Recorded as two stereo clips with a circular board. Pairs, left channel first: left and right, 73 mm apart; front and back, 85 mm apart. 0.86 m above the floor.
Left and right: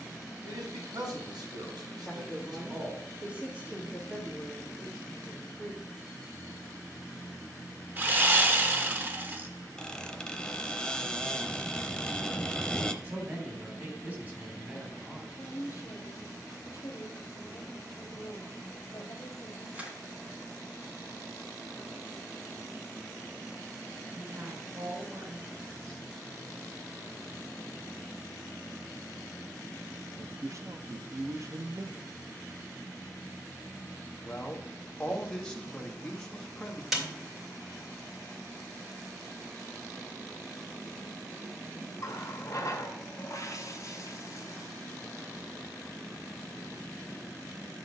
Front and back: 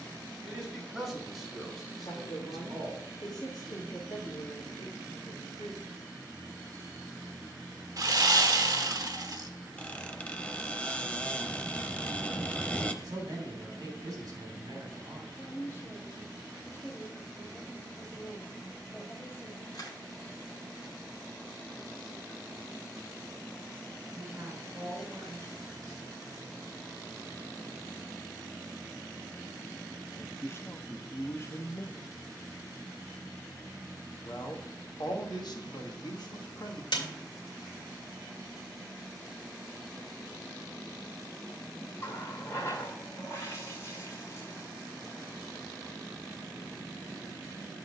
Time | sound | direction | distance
0.4 | a man speaking | 95° right | 4.5 m
2.0 | a woman speaking | 20° right | 1.9 m
8.0 | sawing | 145° right | 0.8 m
9.8 | a squeak | 35° left | 0.6 m
13.0 | a man speaking | 145° right | 2.5 m
15.4 | a woman speaking | 55° left | 1.6 m
19.7 | a camera shutter | 20° right | 1.7 m
24.1 | a woman speaking | 135° right | 3.5 m
30.2 | a man speaking | 55° right | 0.7 m
34.2 | a man speaking | 15° left | 1.1 m
36.9 | a snare drum | 5° right | 2.0 m
42.0 | a running tap | 50° left | 1.7 m